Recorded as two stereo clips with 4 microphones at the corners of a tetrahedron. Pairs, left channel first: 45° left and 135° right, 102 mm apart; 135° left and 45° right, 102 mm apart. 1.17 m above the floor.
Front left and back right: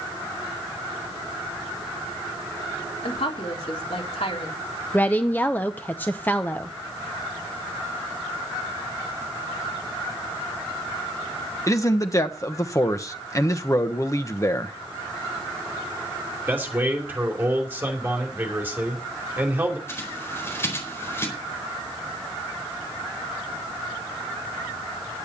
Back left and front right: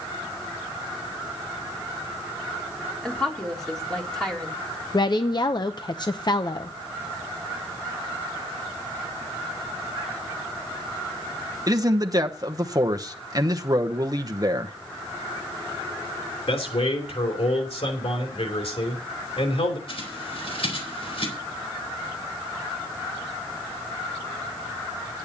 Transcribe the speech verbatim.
And populace is like tyrants. Red and yellow catch a fellow. It is in the depth of the forest, and this road will lead you there. Bess waved her old sunbonnet vigorously and held it.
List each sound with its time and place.
3.0 s a woman speaking: 50° left, 3.5 m
4.9 s a woman speaking: 115° left, 0.7 m
11.7 s a man speaking: 5° right, 0.9 m
16.5 s a man speaking: 155° left, 3 m
19.9 s a bird: 110° left, 4 m